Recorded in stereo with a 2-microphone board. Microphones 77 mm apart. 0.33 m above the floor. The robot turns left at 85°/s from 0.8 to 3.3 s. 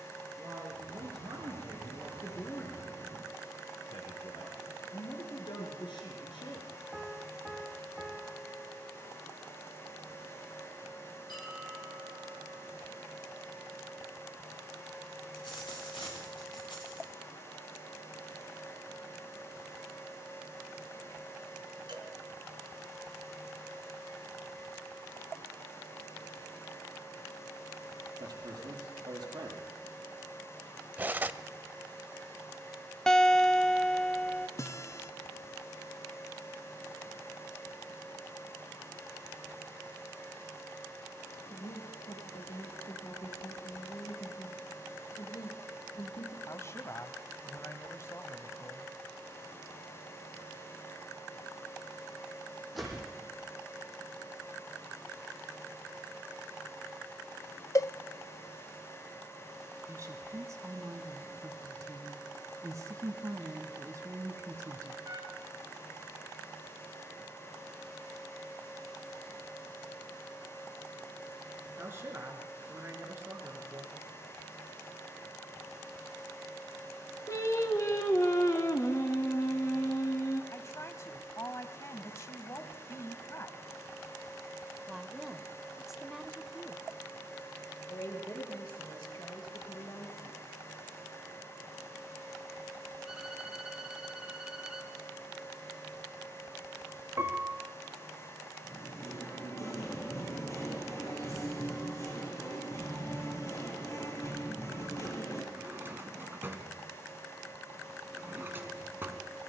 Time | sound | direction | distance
0.4 | a man speaking | 50° right | 4.5 m
6.9 | a piano | centre (ahead or behind) | 2.5 m
11.3 | a bell | 85° left | 6 m
15.3 | a dropped coin | 85° left | 8 m
21.9 | a cowbell | 75° right (ahead or behind) | 4.5 m
28.2 | a man speaking | 60° right (ahead or behind) | 7 m
31.0 | cutlery clinking | 20° right (ahead or behind) | 0.6 m
33.1 | a guitar | 10° left (ahead or behind) | 0.9 m
34.6 | a guitar | 40° left (ahead or behind) | 1.5 m
41.5 | a woman speaking | 80° left | 6 m
46.5 | a man speaking | 40° left (ahead or behind) | 1.5 m
52.8 | a whoosh | centre (ahead or behind) | 5 m
57.8 | a cowbell | 45° left (ahead or behind) | 0.6 m
59.9 | a woman speaking | 40° right (ahead or behind) | 2.5 m
65.0 | a trumpet | 50° right (ahead or behind) | 3 m
71.8 | a man speaking | 30° right (ahead or behind) | 4.5 m
77.3 | singing | 40° left (ahead or behind) | 1.8 m
80.5 | a woman speaking | 40° left (ahead or behind) | 1.6 m
84.9 | a woman speaking | 5° right (ahead or behind) | 0.8 m
87.9 | a woman speaking | 60° left (ahead or behind) | 7 m
93.1 | a violin | 10° right (ahead or behind) | 3.5 m
97.2 | a piano | 35° right (ahead or behind) | 1.7 m
98.6 | singing | 40° left (ahead or behind) | 4 m
105.5 | a drawer | 30° right (ahead or behind) | 1.9 m